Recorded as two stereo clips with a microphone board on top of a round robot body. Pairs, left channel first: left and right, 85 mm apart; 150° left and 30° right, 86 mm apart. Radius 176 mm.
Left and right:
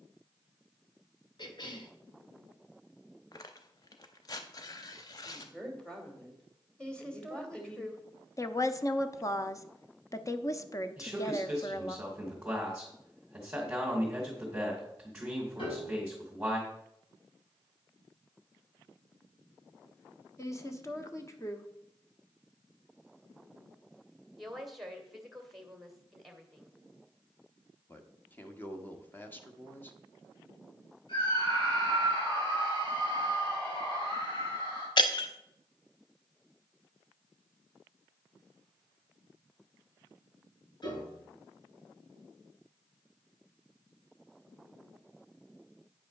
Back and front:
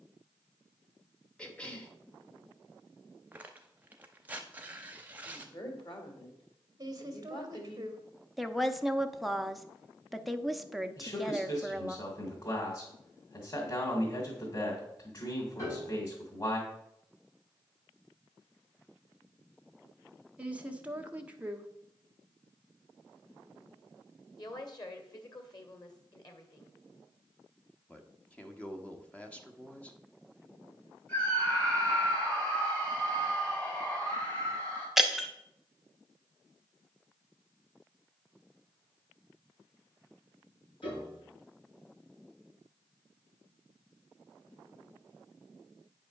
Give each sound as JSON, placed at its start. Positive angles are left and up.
{"t": 1.4, "sound": "a cough", "azimuth_deg": 75, "distance_m": 2.0}
{"t": 3.3, "sound": "tearing paper", "azimuth_deg": 40, "distance_m": 0.5}
{"t": 5.2, "sound": "a woman speaking", "azimuth_deg": 170, "distance_m": 3.0}
{"t": 6.8, "sound": "a woman speaking", "azimuth_deg": 10, "distance_m": 2.0}
{"t": 8.4, "sound": "a woman speaking", "azimuth_deg": 60, "distance_m": 1.0}
{"t": 11.0, "sound": "a man speaking", "azimuth_deg": -170, "distance_m": 2.5}
{"t": 15.6, "sound": "a piano", "azimuth_deg": 100, "distance_m": 5.5}
{"t": 20.4, "sound": "a woman speaking", "azimuth_deg": 40, "distance_m": 1.6}
{"t": 24.4, "sound": "a woman speaking", "azimuth_deg": 180, "distance_m": 2.0}
{"t": 27.9, "sound": "a man speaking", "azimuth_deg": 100, "distance_m": 1.5}
{"t": 31.1, "sound": "a scream", "azimuth_deg": 80, "distance_m": 5.0}
{"t": 35.0, "sound": "breaking glass", "azimuth_deg": 55, "distance_m": 0.6}
{"t": 40.8, "sound": "a piano", "azimuth_deg": 125, "distance_m": 6.0}